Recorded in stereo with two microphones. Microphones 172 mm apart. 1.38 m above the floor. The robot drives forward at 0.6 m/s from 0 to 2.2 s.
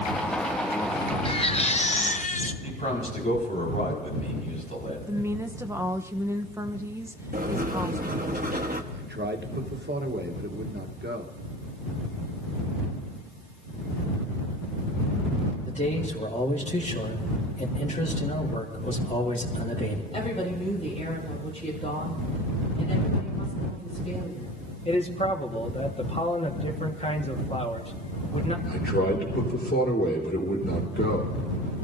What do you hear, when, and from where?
1.2 s a baby crying: 30° left (ahead or behind), 0.8 m; by 2.5 s 45° left (ahead or behind), 0.6 m
2.6 s a man speaking: 40° left (ahead or behind), 5 m
5.1 s a woman speaking: 15° right (ahead or behind), 0.8 m
7.3 s writing: 55° right (ahead or behind), 1.0 m
8.9 s a man speaking: 80° right, 1.1 m
15.7 s a man speaking: 40° left (ahead or behind), 1.9 m
20.1 s a woman speaking: 40° left (ahead or behind), 6 m
24.9 s a man speaking: 35° left (ahead or behind), 1.4 m
28.7 s a man speaking: 80° left, 3.5 m